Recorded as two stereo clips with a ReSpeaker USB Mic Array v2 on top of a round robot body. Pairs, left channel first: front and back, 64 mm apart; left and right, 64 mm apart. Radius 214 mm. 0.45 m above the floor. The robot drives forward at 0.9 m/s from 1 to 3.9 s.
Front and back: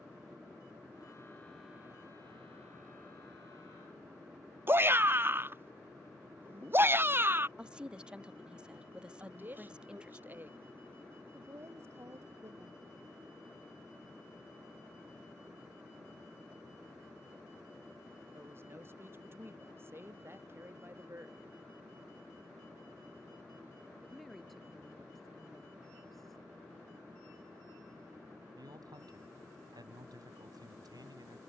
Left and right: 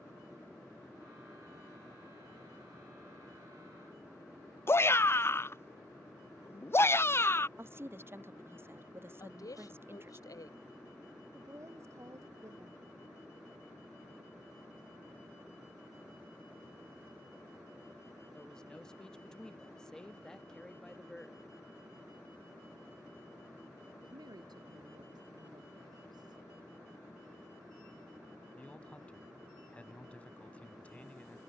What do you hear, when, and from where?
4.7 s a shout: 130° left
7.6 s a woman speaking: 115° right
9.2 s a woman speaking: 120° left
11.3 s a woman speaking: 135° right
18.3 s a man speaking: 165° left
24.0 s a woman speaking: 90° right
28.6 s a man speaking: 160° left